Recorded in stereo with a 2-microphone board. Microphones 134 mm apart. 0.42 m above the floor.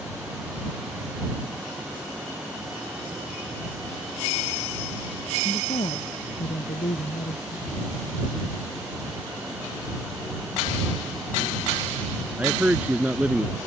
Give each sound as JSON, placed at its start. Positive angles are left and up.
{"t": 5.5, "sound": "a woman speaking", "side_deg": 55}
{"t": 12.4, "sound": "a man speaking", "side_deg": -10}